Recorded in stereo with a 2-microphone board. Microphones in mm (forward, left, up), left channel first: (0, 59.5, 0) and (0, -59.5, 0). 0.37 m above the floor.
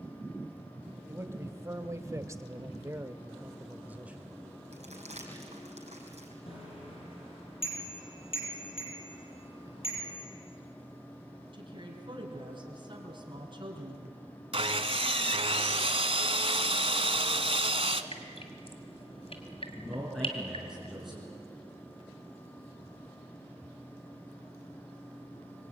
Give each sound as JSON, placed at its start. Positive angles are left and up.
{"t": 1.1, "sound": "a man speaking", "side_deg": -25, "distance_m": 2.0}
{"t": 4.7, "sound": "crumpling", "side_deg": -70, "distance_m": 5.5}
{"t": 6.5, "sound": "a bicycle bell", "side_deg": 55, "distance_m": 7.0}
{"t": 11.5, "sound": "a woman speaking", "side_deg": -50, "distance_m": 3.5}
{"t": 14.5, "sound": "sawing", "side_deg": -55, "distance_m": 1.1}
{"t": 18.1, "sound": "dripping", "side_deg": 55, "distance_m": 2.0}
{"t": 19.9, "sound": "a man speaking", "side_deg": -5, "distance_m": 5.0}